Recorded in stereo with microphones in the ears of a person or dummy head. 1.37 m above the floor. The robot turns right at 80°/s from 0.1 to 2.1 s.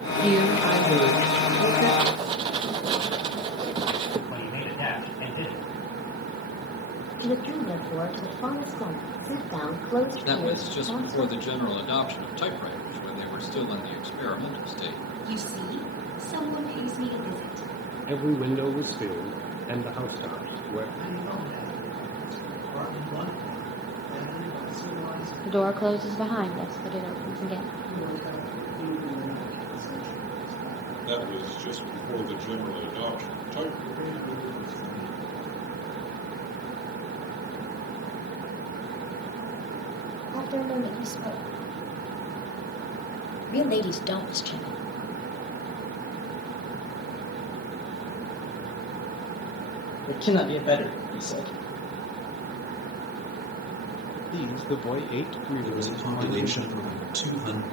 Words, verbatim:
Here I move. Okay. When you made a dash and did it. To attend, therefore, to the far extent, sit down, close your That was just before the general adoption of typewriters, when they were still in the experimental state. You see, someone pays me a visit. Every window was filled, and the housetops were... The door closes behind us, but it opens again. That was just before the general adoption of typewriters. After a moment, he spoke. Real ladies don't, Jimmy. It cannot be better, he said. These the boy ate greedily. There was a population of around two hundred.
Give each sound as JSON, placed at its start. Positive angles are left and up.
{"t": 0.2, "sound": "a woman speaking", "azimuth_deg": -10, "distance_m": 3.0}
{"t": 2.0, "sound": "writing", "side_deg": -35, "distance_m": 0.8}
{"t": 4.3, "sound": "a man speaking", "side_deg": 20, "distance_m": 5.0}
{"t": 7.2, "sound": "a woman speaking", "side_deg": 10, "distance_m": 2.5}
{"t": 10.2, "sound": "a man speaking", "side_deg": 80, "distance_m": 1.9}
{"t": 15.2, "sound": "a woman speaking", "side_deg": -60, "distance_m": 9.5}
{"t": 18.1, "sound": "a man speaking", "side_deg": -10, "distance_m": 0.7}
{"t": 21.0, "sound": "a man speaking", "side_deg": -60, "distance_m": 8.0}
{"t": 25.4, "sound": "a woman speaking", "side_deg": 0, "distance_m": 0.9}
{"t": 27.9, "sound": "a man speaking", "side_deg": -85, "distance_m": 9.5}
{"t": 31.1, "sound": "a man speaking", "side_deg": -45, "distance_m": 5.0}
{"t": 33.8, "sound": "a man speaking", "side_deg": -60, "distance_m": 7.0}
{"t": 40.3, "sound": "a woman speaking", "side_deg": -25, "distance_m": 3.0}
{"t": 43.5, "sound": "a woman speaking", "side_deg": 60, "distance_m": 2.5}
{"t": 50.1, "sound": "a man speaking", "side_deg": 30, "distance_m": 1.7}
{"t": 54.3, "sound": "a man speaking", "side_deg": 35, "distance_m": 0.7}
{"t": 55.6, "sound": "a man speaking", "side_deg": -55, "distance_m": 7.0}